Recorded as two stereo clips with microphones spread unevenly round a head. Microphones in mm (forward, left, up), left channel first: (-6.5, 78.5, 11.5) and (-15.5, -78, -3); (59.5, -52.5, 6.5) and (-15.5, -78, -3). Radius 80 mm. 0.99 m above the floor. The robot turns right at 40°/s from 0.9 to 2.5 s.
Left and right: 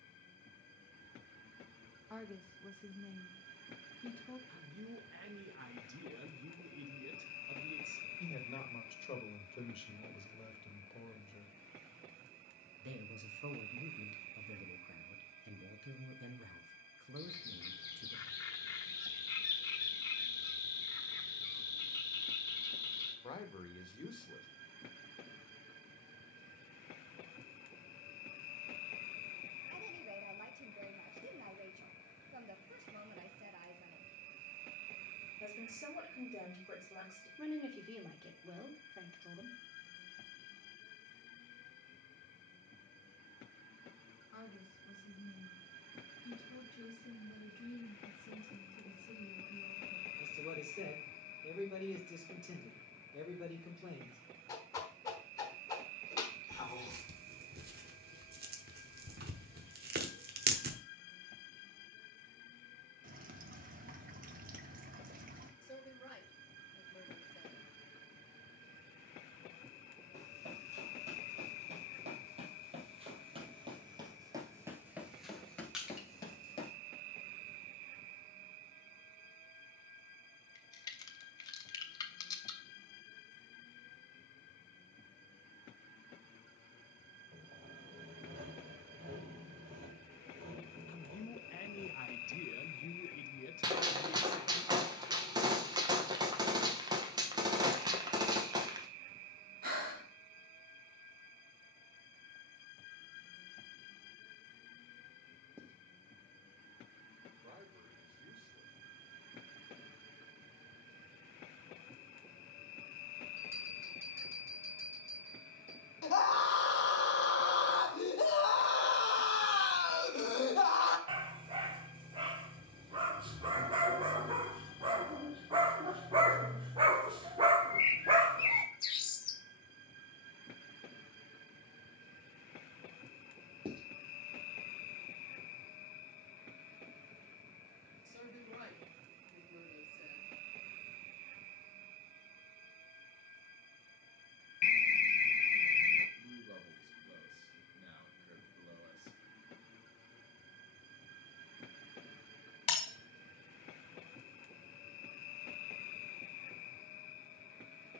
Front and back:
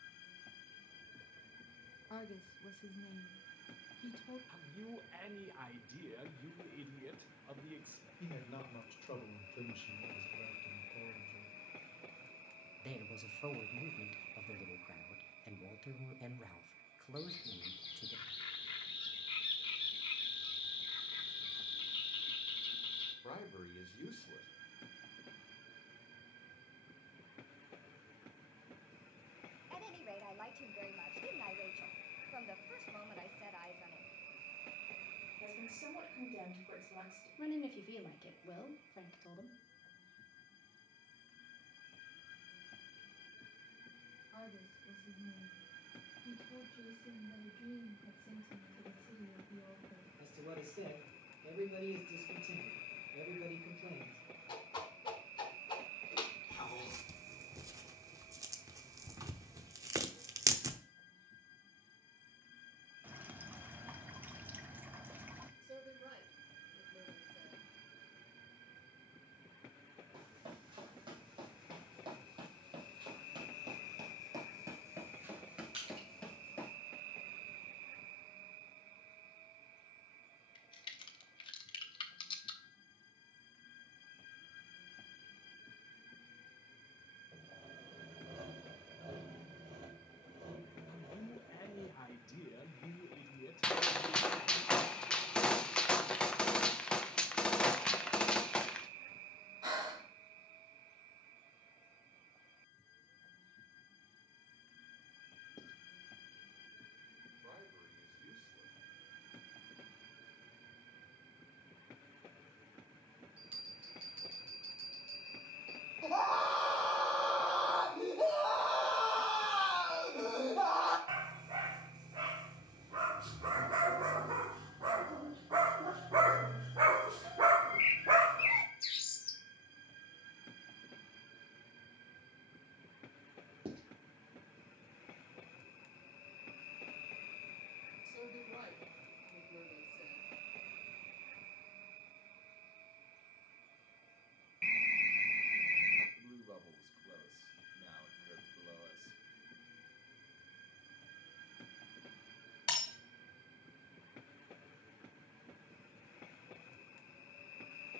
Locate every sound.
2.1 s a woman speaking: 10° right, 0.5 m; by 4.4 s 5° left, 0.5 m
4.5 s a man speaking: 95° right, 0.9 m
8.2 s a man speaking: 25° left, 1.1 m
12.8 s a man speaking: 80° right, 0.9 m
17.2 s a bird: 15° left, 1.0 m
23.2 s a man speaking: 20° left, 1.0 m
29.7 s a woman speaking: 90° right, 0.8 m
35.4 s a woman speaking: 165° right, 3.5 m
37.4 s a woman speaking: 25° right, 1.3 m
44.3 s a woman speaking: 85° left, 2.5 m
50.2 s a man speaking: straight behind, 3.5 m
54.5 s a whoosh: 20° left, 1.0 m
56.5 s tearing paper: 115° right, 0.9 m
63.0 s dripping: 95° right, 0.6 m
65.6 s a woman speaking: 170° left, 2.5 m
70.1 s running footsteps: 140° right, 3 m; by 76.7 s 65° left, 1.1 m
75.7 s crushing: straight behind, 2.5 m
80.5 s a crack: 20° left, 0.7 m
87.3 s sawing: 130° right, 3.5 m
90.9 s a man speaking: 60° left, 0.6 m
93.6 s a gunshot: 60° right, 0.8 m
99.6 s breathing: 125° right, 1.4 m
105.6 s writing: 20° right, 0.9 m
107.4 s a man speaking: 150° right, 3.5 m
113.4 s a bell: 170° right, 3 m
116.0 s a scream: 110° left, 1.1 m
121.1 s a dog barking: 150° right, 0.7 m
127.7 s a bird: 25° left, 0.5 m
133.7 s writing: 155° right, 1.3 m
138.1 s a woman speaking: 135° right, 3 m
144.6 s an alarm: 110° left, 0.6 m
146.2 s a man speaking: 115° right, 1.5 m
152.7 s breaking glass: 35° left, 1.1 m